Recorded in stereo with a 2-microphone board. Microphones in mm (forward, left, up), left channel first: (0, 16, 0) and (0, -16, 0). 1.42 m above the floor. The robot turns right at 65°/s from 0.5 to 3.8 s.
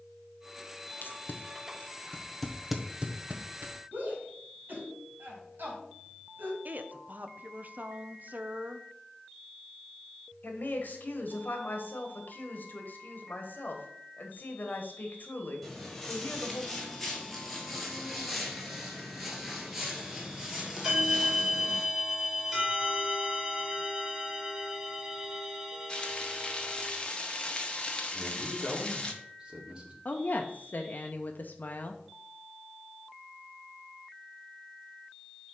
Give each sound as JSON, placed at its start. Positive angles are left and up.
{"t": 1.0, "sound": "tape being pulled", "side_deg": 75, "distance_m": 0.8}
{"t": 3.9, "sound": "a shout", "side_deg": -70, "distance_m": 2.5}
{"t": 6.7, "sound": "a woman speaking", "side_deg": -55, "distance_m": 0.7}
{"t": 10.4, "sound": "a woman speaking", "side_deg": 65, "distance_m": 1.4}
{"t": 15.6, "sound": "footsteps", "side_deg": 0, "distance_m": 2.0}
{"t": 20.8, "sound": "a bell", "side_deg": -20, "distance_m": 3.5}
{"t": 25.9, "sound": "frying", "side_deg": 30, "distance_m": 1.0}
{"t": 28.1, "sound": "a man speaking", "side_deg": -30, "distance_m": 1.7}
{"t": 30.1, "sound": "a woman speaking", "side_deg": 55, "distance_m": 0.5}